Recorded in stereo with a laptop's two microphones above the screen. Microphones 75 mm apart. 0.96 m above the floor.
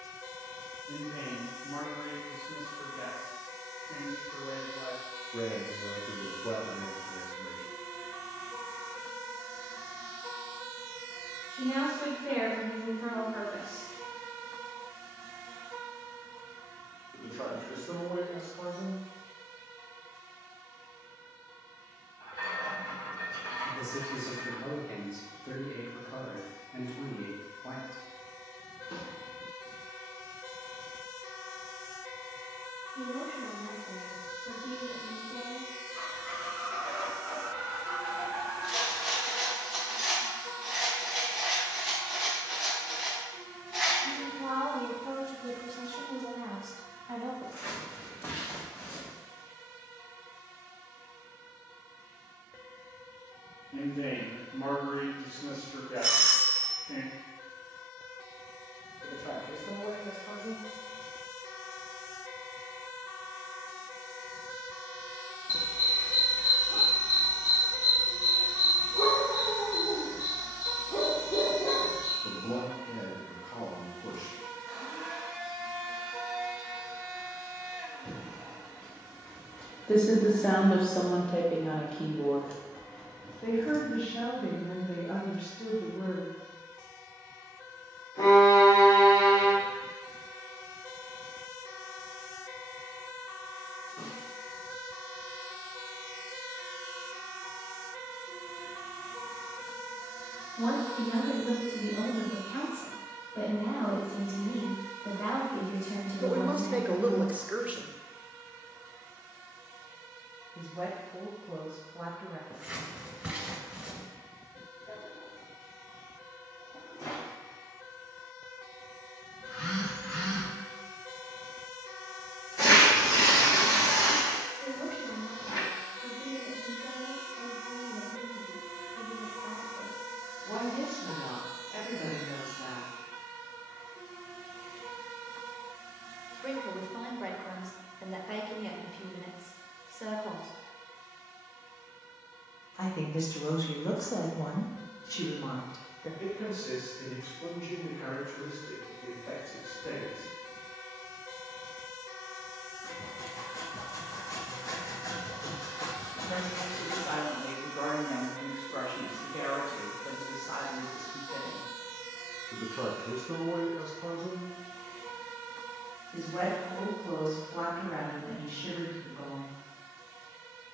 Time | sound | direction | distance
0.9 | a man speaking | 50° left (ahead or behind) | 1.8 m
5.3 | a man speaking | 40° left (ahead or behind) | 0.6 m
11.5 | a woman speaking | 40° left (ahead or behind) | 1.8 m
17.1 | a man speaking | 65° left (ahead or behind) | 1.8 m
22.2 | a rattle | 60° left (ahead or behind) | 1.5 m
23.6 | a man speaking | 45° left (ahead or behind) | 1.2 m
28.9 | a snare drum | 80° left | 0.7 m
33.0 | a woman speaking | 5° right (ahead or behind) | 0.9 m
36.0 | a squeak | 15° right (ahead or behind) | 0.7 m
38.6 | a rattle | 5° right (ahead or behind) | 0.8 m
44.0 | a woman speaking | 50° right (ahead or behind) | 0.7 m
47.4 | scissors | 30° left (ahead or behind) | 0.9 m
53.7 | a man speaking | 60° left (ahead or behind) | 1.2 m
56.0 | a doorbell | 15° right (ahead or behind) | 0.6 m
59.0 | a man speaking | 50° left (ahead or behind) | 0.9 m
65.5 | a dog barking | 55° left (ahead or behind) | 1.0 m
72.2 | a man speaking | 55° left (ahead or behind) | 1.0 m
74.7 | a blender | 10° right (ahead or behind) | 0.6 m
78.0 | typing on a keyboard | 10° left (ahead or behind) | 0.5 m
83.4 | a woman speaking | 20° left (ahead or behind) | 0.7 m
88.2 | a violin | 50° left (ahead or behind) | 0.5 m
94.0 | a snare drum | 85° left | 1.8 m
100.6 | a woman speaking | 35° left (ahead or behind) | 1.7 m
106.2 | a woman speaking | 20° right (ahead or behind) | 0.5 m
110.5 | a woman speaking | 20° right (ahead or behind) | 0.8 m
112.5 | scissors | 10° right (ahead or behind) | 1.6 m
114.9 | a drawer | 60° left (ahead or behind) | 1.5 m
119.4 | a phone buzzing | 15° left (ahead or behind) | 1.2 m
122.6 | tearing paper | 70° left (ahead or behind) | 1.8 m
124.6 | a woman speaking | 10° right (ahead or behind) | 1.0 m
130.4 | a woman speaking | 65° left (ahead or behind) | 1.9 m
136.3 | a woman speaking | centre (ahead or behind) | 1.1 m
142.8 | a woman speaking | 50° left (ahead or behind) | 0.8 m
146.2 | a man speaking | 40° left (ahead or behind) | 1.7 m
152.8 | sawing | 50° left (ahead or behind) | 0.5 m
156.2 | a woman speaking | 50° left (ahead or behind) | 0.8 m
162.5 | a man speaking | 35° right (ahead or behind) | 0.9 m
166.1 | a woman speaking | 45° left (ahead or behind) | 1.8 m